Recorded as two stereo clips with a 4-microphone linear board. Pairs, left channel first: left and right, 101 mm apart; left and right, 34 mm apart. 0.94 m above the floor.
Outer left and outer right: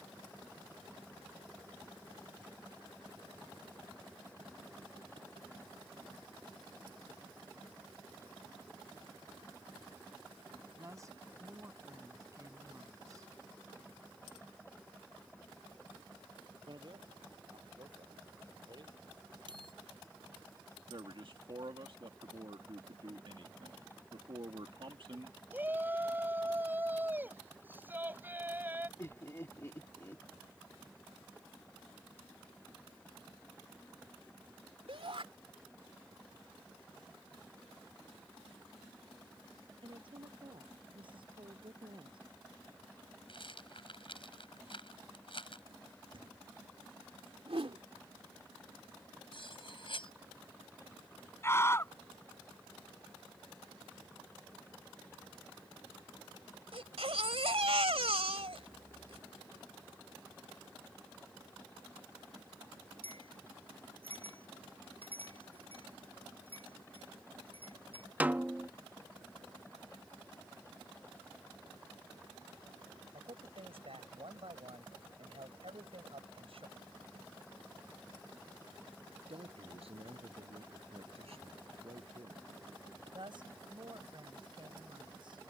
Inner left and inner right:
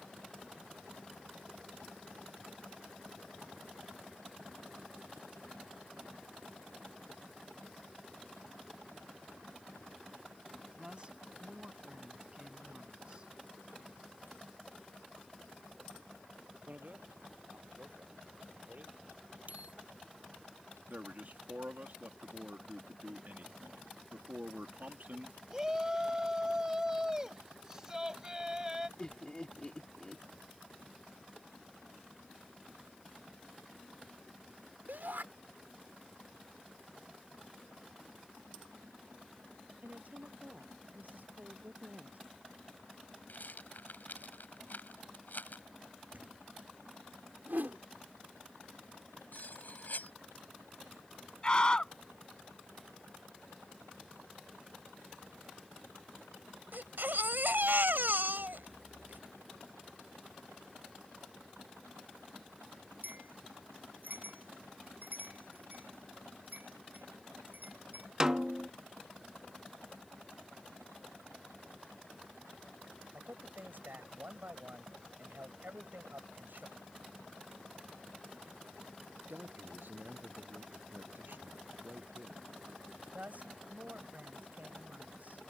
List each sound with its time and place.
10.8 s a woman speaking: 30° right (ahead or behind)
16.7 s a bicycle bell: 50° right (ahead or behind)
20.9 s a man speaking: 60° right (ahead or behind)
25.5 s a shout: 20° right (ahead or behind)
29.0 s laughter: 30° left (ahead or behind)
34.9 s a shout: 75° right (ahead or behind)
39.8 s a woman speaking: 60° right (ahead or behind)
43.3 s a rattle: 65° left (ahead or behind)
46.1 s a thud: 60° right (ahead or behind)
47.5 s a whoosh: 75° right (ahead or behind)
49.3 s cutlery clinking: 65° left (ahead or behind)
51.4 s a scream: 25° left (ahead or behind)
56.7 s a baby crying: 85° right
63.0 s a bell: 70° right (ahead or behind)
68.2 s a snare drum: 15° right (ahead or behind)
73.1 s a man speaking: 75° right (ahead or behind)
79.2 s a man speaking: 75° right (ahead or behind)
83.1 s a woman speaking: 55° right (ahead or behind)